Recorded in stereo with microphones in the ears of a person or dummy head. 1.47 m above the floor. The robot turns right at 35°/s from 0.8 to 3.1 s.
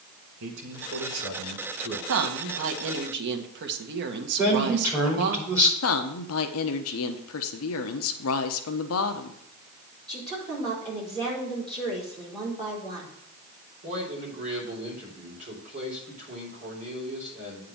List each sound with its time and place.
0.4 s a man speaking: 110° right, 2 m; by 2.0 s 70° right, 2 m
2.1 s a woman speaking: 95° right, 1.2 m; by 5.4 s 60° right, 1.2 m
4.4 s a man speaking: 10° right (ahead or behind), 3 m
5.8 s a woman speaking: 80° left, 0.8 m
10.1 s a woman speaking: 20° right (ahead or behind), 4 m
13.8 s a man speaking: 40° right (ahead or behind), 3.5 m